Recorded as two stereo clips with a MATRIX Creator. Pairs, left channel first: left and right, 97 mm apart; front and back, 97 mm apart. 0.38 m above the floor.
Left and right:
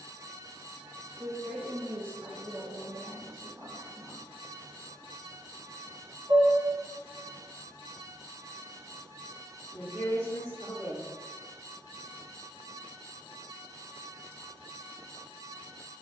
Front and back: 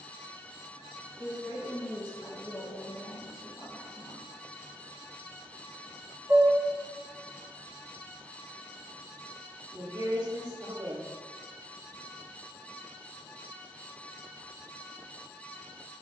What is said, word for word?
It was great news that Will was marrying Chicago. Mysteriousness of Will.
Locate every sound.
1.2 s a woman speaking: 45° right, 2.0 m
6.3 s dishes clattering: 120° right, 1.9 m
9.7 s a woman speaking: 160° left, 3 m